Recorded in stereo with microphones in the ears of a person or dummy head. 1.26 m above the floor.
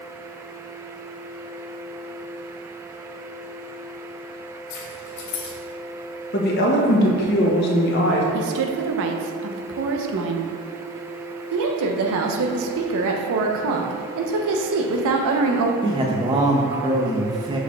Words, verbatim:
But the eloquent appeal was in the eyes. He stood for the rights of the poorest miner. He entered the house with the speaker at four o'clock and took his seat without uttering a... He had long, curly, thick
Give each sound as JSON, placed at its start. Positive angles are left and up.
{"t": 4.7, "sound": "keys jangling", "side_deg": 65, "distance_m": 1.5}
{"t": 6.3, "sound": "a woman speaking", "side_deg": 50, "distance_m": 1.5}
{"t": 8.3, "sound": "a woman speaking", "side_deg": -60, "distance_m": 0.9}
{"t": 11.5, "sound": "a woman speaking", "side_deg": -70, "distance_m": 0.9}
{"t": 15.8, "sound": "a man speaking", "side_deg": -20, "distance_m": 1.0}